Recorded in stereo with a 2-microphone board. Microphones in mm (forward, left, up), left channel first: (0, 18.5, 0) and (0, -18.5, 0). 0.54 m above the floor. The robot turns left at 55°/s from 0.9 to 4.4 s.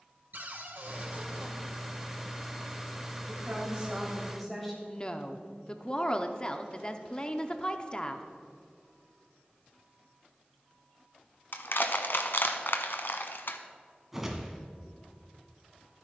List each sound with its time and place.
0.3 s a cupboard door: 110° right, 1.4 m; by 1.5 s 140° right, 1.4 m
3.3 s a woman speaking: 120° right, 2.5 m; by 4.8 s straight behind, 2.5 m
4.9 s a woman speaking: 25° left (ahead or behind), 0.7 m
11.5 s crushing: 65° left (ahead or behind), 0.9 m
14.1 s a whoosh: 10° right (ahead or behind), 1.5 m